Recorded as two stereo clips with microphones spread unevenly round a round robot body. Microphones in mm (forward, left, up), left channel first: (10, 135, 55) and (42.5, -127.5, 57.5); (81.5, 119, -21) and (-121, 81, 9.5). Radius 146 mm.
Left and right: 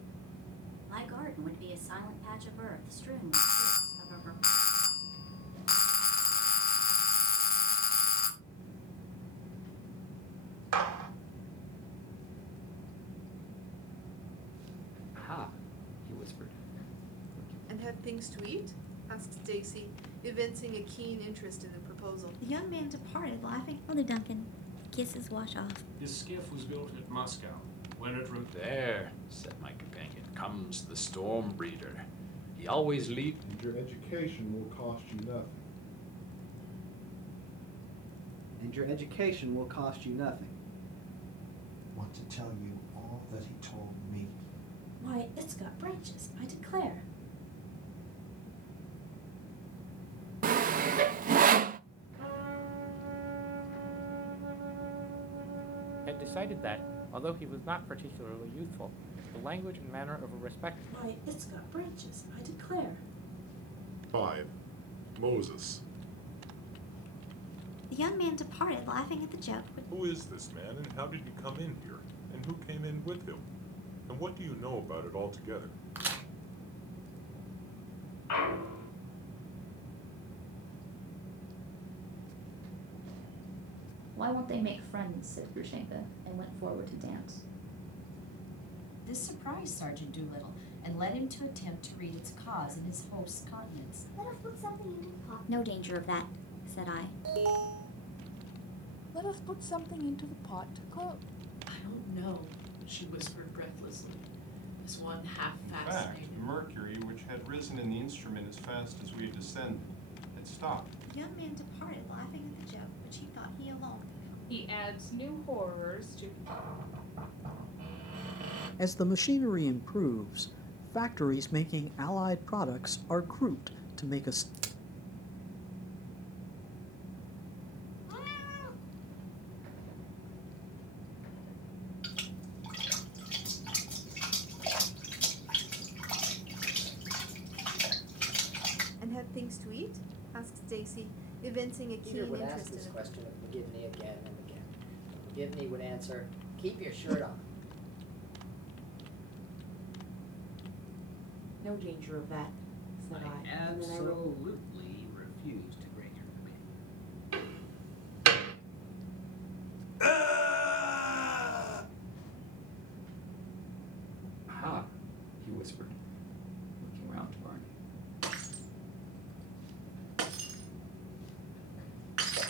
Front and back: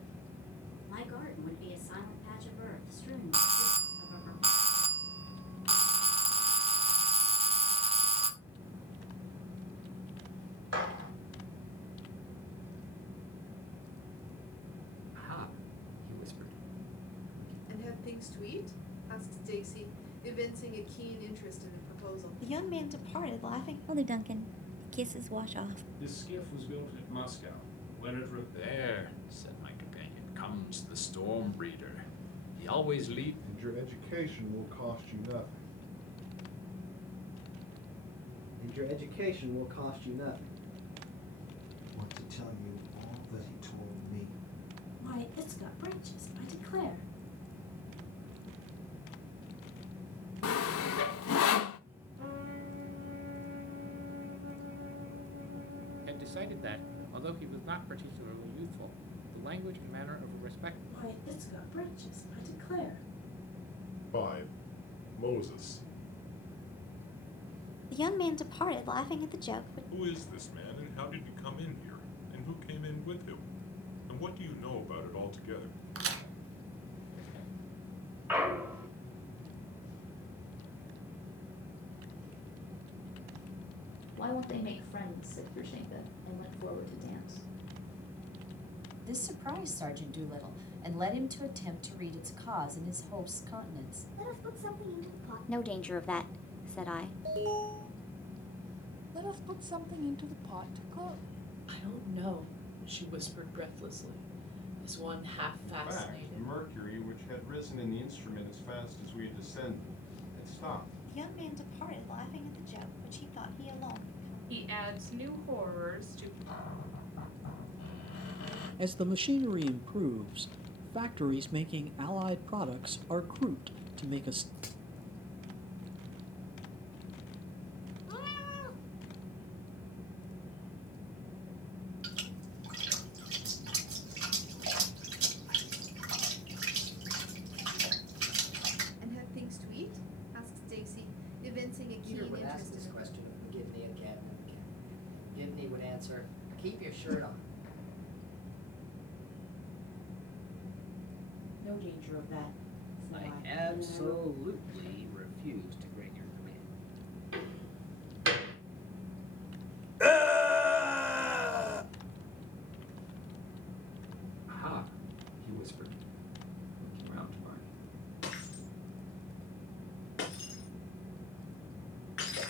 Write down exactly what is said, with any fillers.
My garden would be a silent patch of earth strewn with fruits of a vermilion. Aha, he whispered. And have things to eat? Asked Stacy, evincing a keen interest in the proposal. The young man departed, laughing. Mother Duncan, kisses wash off. This skiff was built at Moscow. When it re- There, said my companion, comes the storm breeder. He always leads. And your education will cost you nothing. And your education will cost you nothing. I want to tell you all that he told me. Why, it's got branches, I declare. Had decided that, although he was not particularly youthful, the language and manner of a respected. Why, it's got branches, I declare. Five. Moses. The young man departed, laughing at the joke. Who is this man, and how did he come in here? And who came in with him? And what do you know about it altogether? Why won't they make friends, said Grushenka, and went forward to dance. This surprised Sergeant Doolittle, and led him to attempt to read its cause in his host's countenance. Let us put something into the pot. No danger of that, said I. Let us put something into the pot to cook. I don't know, she whispered breathlessly, as one half fascinated. In fact, the mercury, which had risen in the instrument as fast as we had descended, had stopped. The young man departed, laughing at the joke, which he thought he alone could come. He adds new horrors to... As the machinery improves, factories making allied products are grouped to make a... St- And have things to eat? Asked Stacy, evincing a keen Peter would interest ask this in question of McGivney again and again. McGivney would answer, "Keep your shirt on." No danger of that, said I. I absolutely I refuse to break your command. Ah! Aha, he whispered, looking around to Barney.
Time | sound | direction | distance
0.9 | a woman speaking | 40° right | 5.5 m
3.3 | a doorbell | 130° left | 1.2 m
10.7 | a gunshot | 110° right | 2 m
15.2 | a man speaking | straight behind | 2.0 m
17.7 | a woman speaking | 40° right | 2.5 m
22.4 | a woman speaking | 60° left | 1.5 m
23.9 | a woman speaking | 135° left | 0.8 m
26.0 | a man speaking | 55° right | 5 m
28.5 | a man speaking | 10° left | 1.7 m
33.4 | a man speaking | 160° left | 2 m
38.6 | a man speaking | 115° right | 1.3 m
41.9 | a man speaking | 15° right | 5.5 m
45.0 | a woman speaking | 20° right | 4.5 m
50.4 | sawing | 20° right | 0.6 m
52.2 | a trumpet | 120° right | 1.5 m
56.1 | a man speaking | 165° right | 0.8 m
60.9 | a woman speaking | 40° right | 5.5 m
64.1 | a man speaking | 45° right | 1.6 m
67.9 | a woman speaking | 75° left | 1.3 m
69.9 | a man speaking | 5° right | 2 m
76.0 | a crack | 165° right | 1.6 m
78.3 | a clunk | 110° left | 3 m
84.2 | a woman speaking | 40° right | 1.7 m
89.1 | a woman speaking | 115° left | 3.5 m
94.2 | a woman speaking | 175° left | 3.5 m
95.5 | a woman speaking | 85° left | 1.4 m
97.2 | an alarm | 115° right | 2.5 m
99.1 | a woman speaking | 135° left | 0.8 m
101.7 | a woman speaking | 125° left | 3.5 m
105.6 | a man speaking | 70° right | 3.5 m
111.1 | a woman speaking | 55° left | 2 m
114.5 | a woman speaking | 170° left | 3 m
116.5 | a cupboard door | 20° right | 8 m
118.8 | a man speaking | 150° left | 0.6 m
124.5 | a crack | 80° right | 1.4 m
128.1 | a cat meowing | 80° left | 2 m
132.0 | a splash | straight behind | 2.5 m
139.0 | a woman speaking | 160° right | 1.0 m
142.1 | a man speaking | 170° right | 3 m
147.1 | a whoosh | 5° left | 0.6 m
151.6 | a woman speaking | 45° right | 7 m
153.1 | a man speaking | 145° left | 3 m
157.3 | a door slam | 115° right | 2 m
160.0 | a shout | 105° left | 2.5 m
164.5 | a man speaking | 160° right | 2.5 m
168.2 | breaking glass | 45° right | 4 m